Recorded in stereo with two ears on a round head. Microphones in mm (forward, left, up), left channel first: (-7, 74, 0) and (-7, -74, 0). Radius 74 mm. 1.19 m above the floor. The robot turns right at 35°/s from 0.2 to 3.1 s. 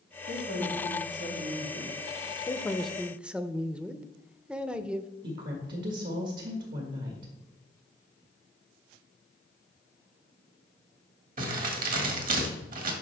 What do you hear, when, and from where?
0.3 s a man speaking: 75° right, 2.5 m; by 2.0 s 15° right, 2.5 m
2.5 s a man speaking: 15° left (ahead or behind), 0.6 m; by 5.1 s 5° right (ahead or behind), 0.6 m
5.2 s a woman speaking: 65° right (ahead or behind), 1.7 m
11.4 s crumpling: 55° right (ahead or behind), 1.6 m